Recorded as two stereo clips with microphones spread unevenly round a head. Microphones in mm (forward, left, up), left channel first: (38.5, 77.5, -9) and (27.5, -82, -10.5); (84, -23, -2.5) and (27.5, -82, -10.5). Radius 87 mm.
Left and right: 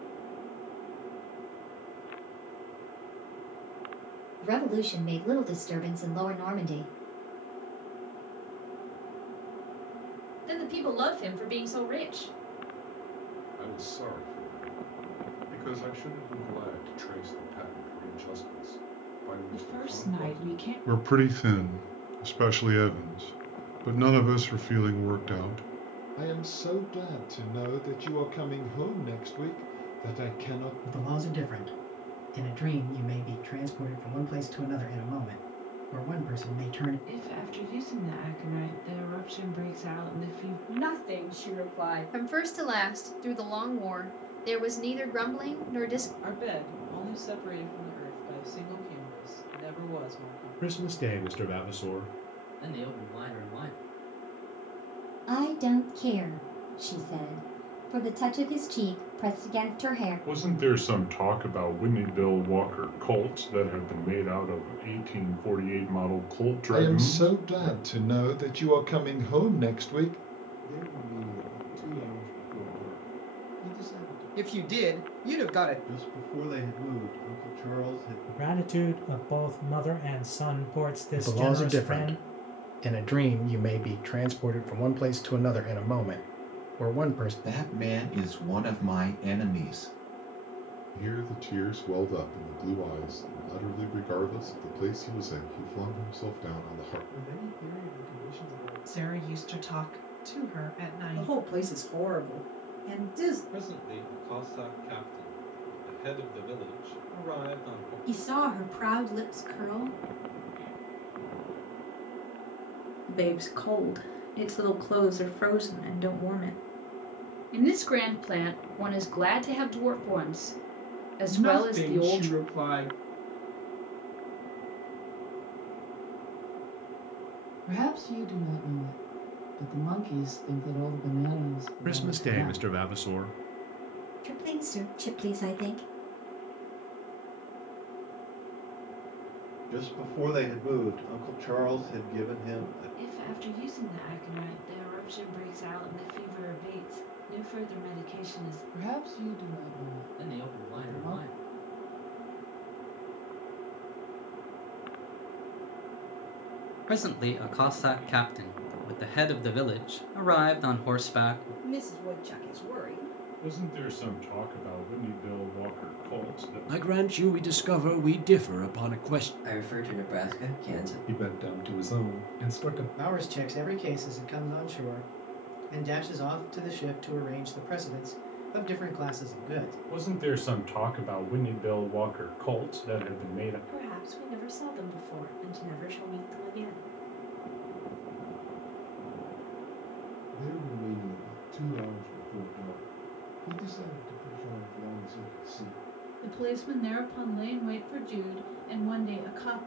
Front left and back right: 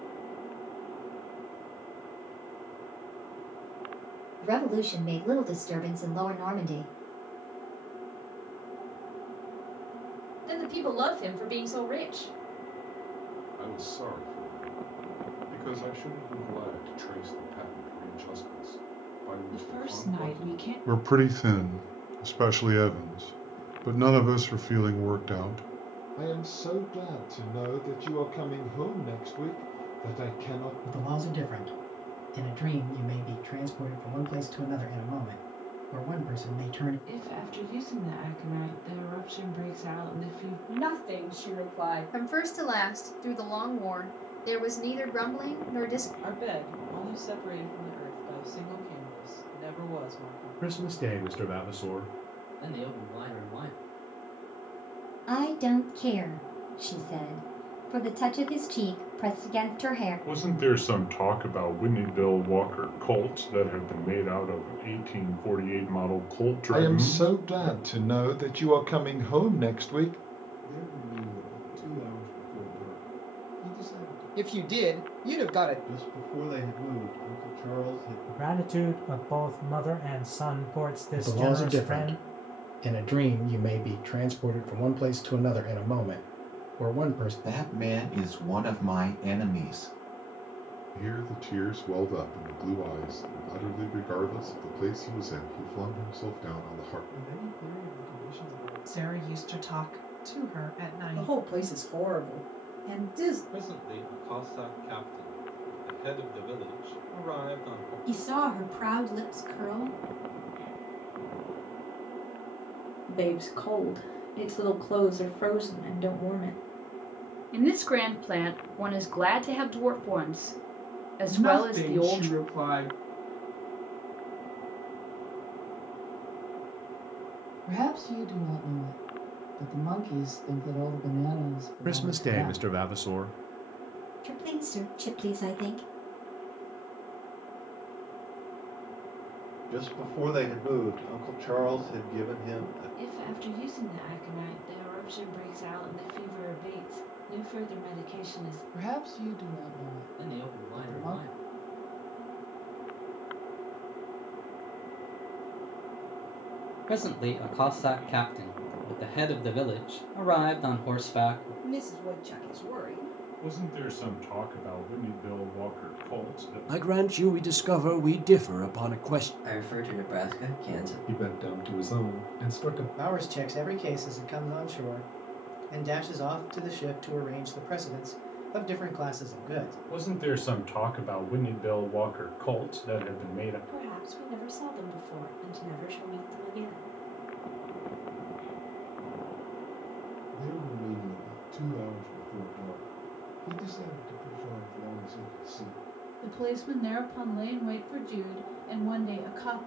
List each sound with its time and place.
4.4 s a woman speaking: 115° right, 2 m
10.5 s a woman speaking: 105° right, 2 m
13.6 s a man speaking: 120° right, 1.6 m
19.5 s a woman speaking: 150° right, 1.4 m
20.9 s a man speaking: 95° right, 0.6 m
26.2 s a man speaking: 100° left, 0.6 m
30.8 s a man speaking: 115° right, 3.5 m
37.1 s a woman speaking: 105° right, 2 m
40.7 s a woman speaking: 115° right, 3 m
42.1 s a woman speaking: 5° right, 1.0 m
46.2 s a woman speaking: 125° right, 2.5 m
50.6 s a man speaking: 140° left, 0.5 m
52.6 s a man speaking: 115° right, 2 m
55.3 s a woman speaking: 25° right, 1.3 m
60.3 s a man speaking: 20° right, 1.1 m
66.7 s a man speaking: 70° right, 0.9 m
70.6 s a man speaking: 145° right, 2.5 m
74.4 s a woman speaking: 110° right, 0.8 m
75.9 s a man speaking: 115° right, 3 m
78.3 s a man speaking: 140° left, 0.6 m
81.2 s a man speaking: straight behind, 0.6 m
87.4 s a man speaking: 100° right, 2.5 m
91.0 s a man speaking: 130° left, 0.6 m
97.1 s a man speaking: 140° right, 1.9 m
98.9 s a woman speaking: 90° right, 2 m
101.2 s a woman speaking: 110° right, 1.6 m
103.5 s a man speaking: 135° right, 2 m
108.1 s a woman speaking: 120° right, 2.5 m
113.1 s a woman speaking: 75° left, 0.7 m
117.5 s a woman speaking: 65° right, 1.0 m
121.3 s a woman speaking: 95° right, 2.5 m
127.7 s a woman speaking: 110° right, 2 m
131.8 s a man speaking: 90° right, 0.5 m
134.2 s a woman speaking: 140° right, 1.8 m
139.7 s a man speaking: 130° right, 1.7 m
143.0 s a woman speaking: 120° right, 1.8 m
148.7 s a woman speaking: 40° right, 1.2 m
150.2 s a man speaking: 115° right, 2.5 m
156.9 s a man speaking: 80° left, 0.6 m
161.6 s a woman speaking: 175° right, 0.7 m
163.4 s a man speaking: 95° right, 2 m
166.7 s a man speaking: 90° right, 0.5 m
169.4 s a man speaking: 135° right, 2.5 m
171.1 s a man speaking: 35° left, 1.1 m
173.0 s a man speaking: 95° right, 1.4 m
179.9 s a man speaking: 10° right, 1.3 m
183.7 s a woman speaking: 125° right, 1.8 m
190.3 s a man speaking: 145° right, 1.3 m
196.2 s a woman speaking: 100° right, 2.5 m